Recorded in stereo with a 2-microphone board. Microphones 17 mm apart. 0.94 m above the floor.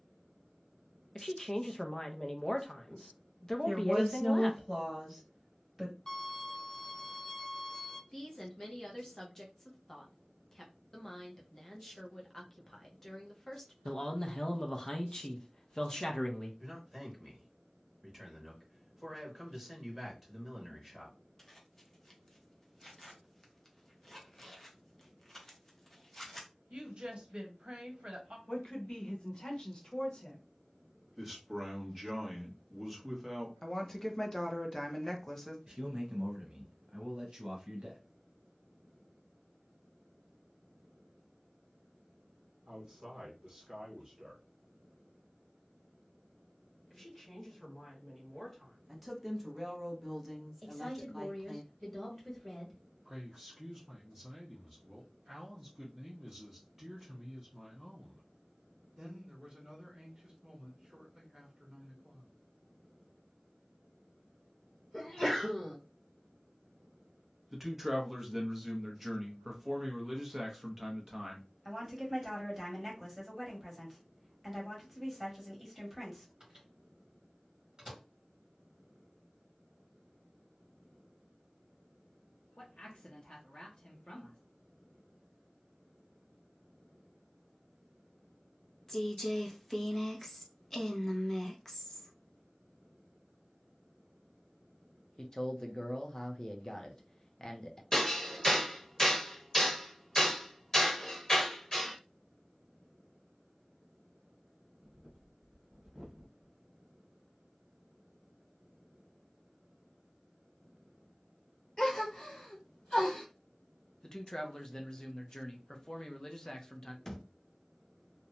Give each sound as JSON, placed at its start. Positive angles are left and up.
{"t": 1.1, "sound": "a woman speaking", "side_deg": 25, "distance_m": 0.5}
{"t": 3.6, "sound": "a woman speaking", "side_deg": -20, "distance_m": 1.5}
{"t": 6.1, "sound": "a violin", "side_deg": 45, "distance_m": 0.9}
{"t": 8.1, "sound": "a woman speaking", "side_deg": 25, "distance_m": 0.7}
{"t": 13.8, "sound": "a man speaking", "side_deg": 40, "distance_m": 0.6}
{"t": 16.6, "sound": "a man speaking", "side_deg": -5, "distance_m": 1.3}
{"t": 21.4, "sound": "a zipper", "side_deg": 20, "distance_m": 0.7}
{"t": 26.7, "sound": "a woman speaking", "side_deg": -65, "distance_m": 0.8}
{"t": 28.5, "sound": "a woman speaking", "side_deg": 55, "distance_m": 0.9}
{"t": 31.2, "sound": "a man speaking", "side_deg": -5, "distance_m": 1.1}
{"t": 33.6, "sound": "a woman speaking", "side_deg": 25, "distance_m": 0.7}
{"t": 35.7, "sound": "a man speaking", "side_deg": -50, "distance_m": 0.9}
{"t": 42.7, "sound": "a man speaking", "side_deg": -40, "distance_m": 0.9}
{"t": 46.9, "sound": "a woman speaking", "side_deg": 15, "distance_m": 1.7}
{"t": 48.9, "sound": "a woman speaking", "side_deg": -5, "distance_m": 0.9}
{"t": 50.6, "sound": "a woman speaking", "side_deg": 5, "distance_m": 1.5}
{"t": 53.0, "sound": "a man speaking", "side_deg": -10, "distance_m": 0.7}
{"t": 59.0, "sound": "a man speaking", "side_deg": -40, "distance_m": 1.2}
{"t": 64.9, "sound": "a sneeze", "side_deg": 15, "distance_m": 1.0}
{"t": 67.5, "sound": "a man speaking", "side_deg": -15, "distance_m": 0.8}
{"t": 71.7, "sound": "a woman speaking", "side_deg": -5, "distance_m": 1.4}
{"t": 76.4, "sound": "a microwave", "side_deg": -45, "distance_m": 1.4}
{"t": 82.6, "sound": "a man speaking", "side_deg": 55, "distance_m": 0.6}
{"t": 88.9, "sound": "a woman speaking", "side_deg": 25, "distance_m": 0.7}
{"t": 95.2, "sound": "a man speaking", "side_deg": 40, "distance_m": 0.6}
{"t": 97.9, "sound": "hammering", "side_deg": 20, "distance_m": 1.2}
{"t": 104.8, "sound": "breathing", "side_deg": -30, "distance_m": 1.1}
{"t": 111.8, "sound": "a gasp", "side_deg": 50, "distance_m": 1.5}
{"t": 114.0, "sound": "a man speaking", "side_deg": 40, "distance_m": 0.5}
{"t": 117.0, "sound": "a thud", "side_deg": 20, "distance_m": 0.5}